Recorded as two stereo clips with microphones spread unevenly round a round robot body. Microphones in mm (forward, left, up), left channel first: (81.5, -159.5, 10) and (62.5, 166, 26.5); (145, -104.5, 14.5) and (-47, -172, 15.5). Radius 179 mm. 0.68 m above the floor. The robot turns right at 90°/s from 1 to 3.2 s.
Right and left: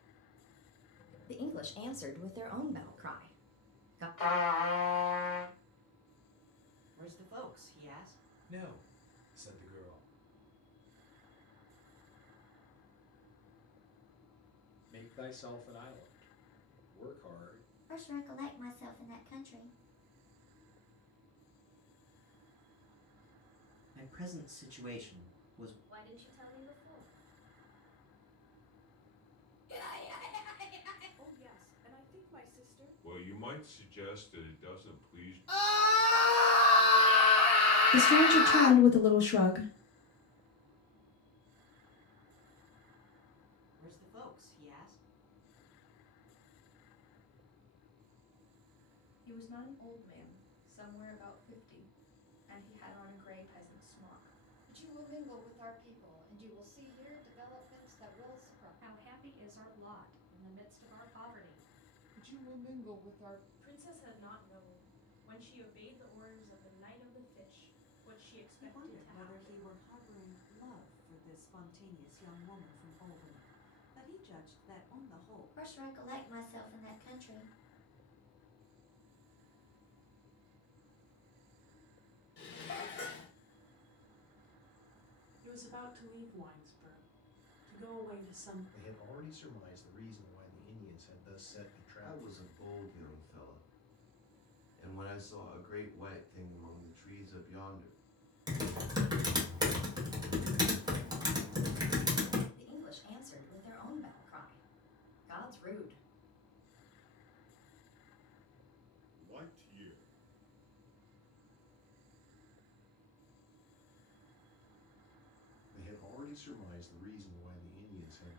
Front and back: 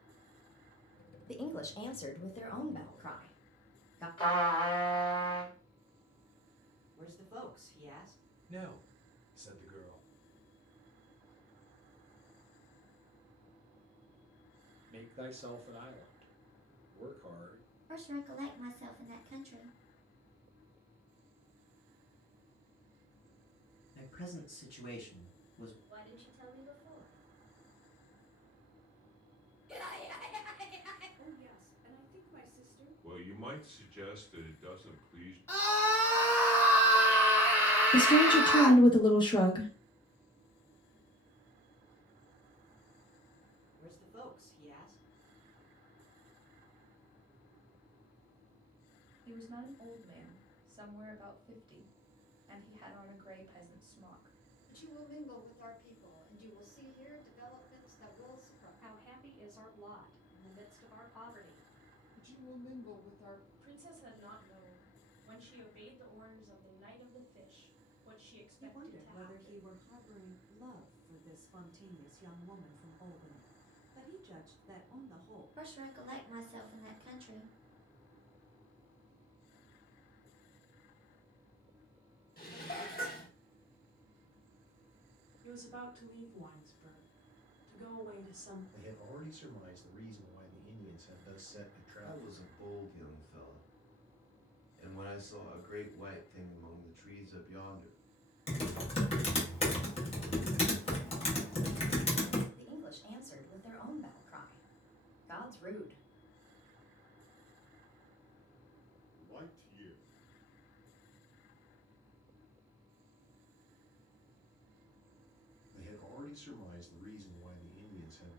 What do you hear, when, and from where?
1.3 s a woman speaking: 75° right, 0.5 m; by 4.1 s 95° left, 0.5 m
4.2 s a trumpet: 45° right, 1.4 m
7.0 s a man speaking: 130° left, 0.6 m
8.5 s a man speaking: 145° left, 1.0 m
14.9 s a man speaking: 145° right, 0.5 m
17.9 s a woman speaking: 110° right, 1.6 m
23.9 s a man speaking: 30° left, 1.6 m
25.9 s a woman speaking: 140° left, 0.8 m
29.7 s laughter: 75° right, 1.2 m
31.2 s a woman speaking: 170° left, 0.6 m
33.0 s a man speaking: 65° right, 1.3 m
35.5 s a scream: 45° right, 1.0 m
37.9 s a woman speaking: 45° right, 0.6 m
43.8 s a man speaking: 20° left, 1.5 m
49.2 s a woman speaking: 100° right, 1.4 m
54.7 s a woman speaking: 25° left, 1.0 m
58.8 s a woman speaking: 105° left, 0.7 m
62.2 s a woman speaking: 85° left, 0.9 m
63.5 s a woman speaking: 115° right, 1.1 m
68.6 s a woman speaking: 120° right, 0.8 m
75.6 s a woman speaking: 105° right, 1.1 m
82.4 s dishes clattering: 30° right, 0.9 m
85.4 s a woman speaking: 130° left, 0.7 m
88.7 s a man speaking: 125° right, 0.8 m
92.0 s a man speaking: 55° right, 1.6 m
98.5 s typing on a keyboard: 20° left, 0.7 m
102.6 s a woman speaking: 60° right, 1.4 m
109.2 s a man speaking: 55° left, 0.6 m
115.7 s a man speaking: 50° right, 1.7 m